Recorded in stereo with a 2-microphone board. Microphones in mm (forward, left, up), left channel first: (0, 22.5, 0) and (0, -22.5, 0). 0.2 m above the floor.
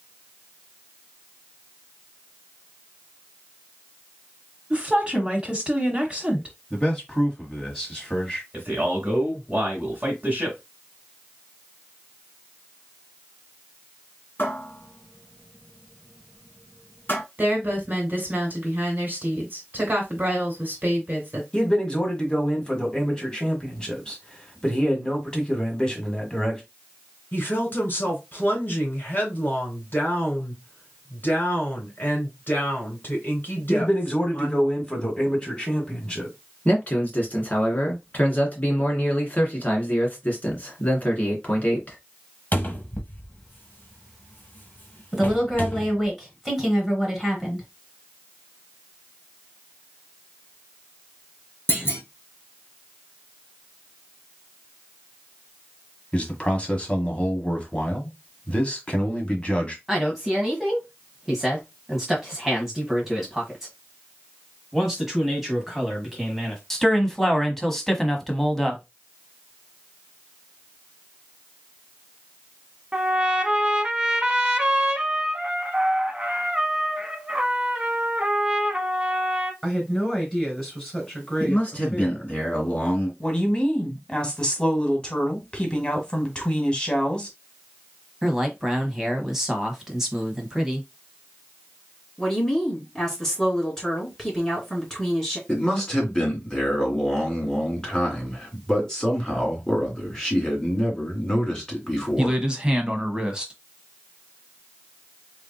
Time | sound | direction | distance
4.7 | a woman speaking | 25° right (ahead or behind) | 1.1 m
6.7 | a man speaking | 10° left (ahead or behind) | 1.1 m
8.5 | a man speaking | 30° right (ahead or behind) | 1.8 m
14.4 | a cupboard door | 45° left (ahead or behind) | 3 m
17.4 | a woman speaking | 40° right (ahead or behind) | 1.8 m
21.5 | a man speaking | 20° left (ahead or behind) | 1.4 m
27.3 | a woman speaking | 45° left (ahead or behind) | 2.5 m
33.7 | a man speaking | 20° left (ahead or behind) | 1.4 m
36.6 | a man speaking | 35° left (ahead or behind) | 1.9 m
42.5 | a cupboard door | 40° left (ahead or behind) | 1.5 m
45.1 | a woman speaking | centre (ahead or behind) | 2.5 m
51.7 | a clunk | 55° left (ahead or behind) | 2.5 m
56.1 | a man speaking | 25° left (ahead or behind) | 1.4 m
59.9 | a woman speaking | 5° right (ahead or behind) | 1.2 m
64.7 | a man speaking | 5° right (ahead or behind) | 1.6 m
66.7 | a man speaking | 10° left (ahead or behind) | 1.0 m
72.9 | a trumpet | 20° right (ahead or behind) | 0.7 m
79.6 | a woman speaking | 15° left (ahead or behind) | 3 m
81.4 | a man speaking | 30° left (ahead or behind) | 1.8 m
83.2 | a woman speaking | 20° left (ahead or behind) | 1.4 m
88.2 | a man speaking | 10° right (ahead or behind) | 1.2 m
92.2 | a woman speaking | 10° left (ahead or behind) | 2.5 m
95.5 | a man speaking | 15° left (ahead or behind) | 2.5 m
102.2 | a man speaking | 20° right (ahead or behind) | 1.1 m